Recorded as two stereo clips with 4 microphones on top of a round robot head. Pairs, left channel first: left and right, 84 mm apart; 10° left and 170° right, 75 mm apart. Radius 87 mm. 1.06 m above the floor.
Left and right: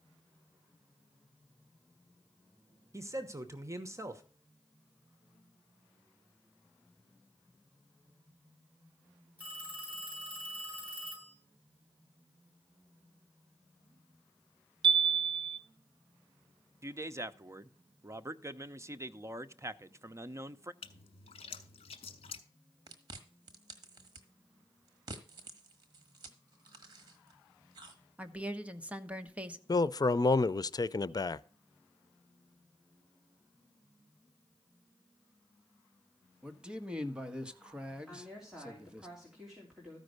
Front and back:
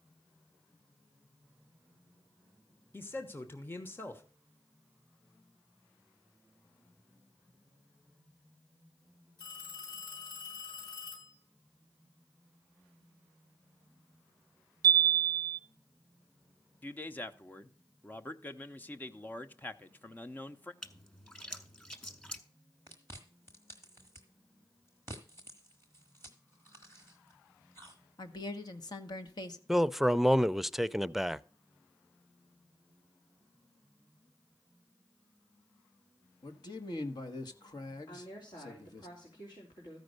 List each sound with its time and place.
2.9 s a man speaking: 45° right, 1.2 m
9.4 s a phone ringing: 15° right, 7.5 m
14.8 s a chime: 125° right, 0.6 m
16.8 s a man speaking: 45° right, 0.7 m
20.8 s a splash: 90° left, 1.1 m
22.9 s chewing: 55° right, 1.3 m
28.2 s a woman speaking: 15° right, 1.1 m
29.7 s a man speaking: 105° left, 0.5 m
36.4 s a man speaking: 10° right, 1.5 m
38.1 s a woman speaking: 5° right, 3 m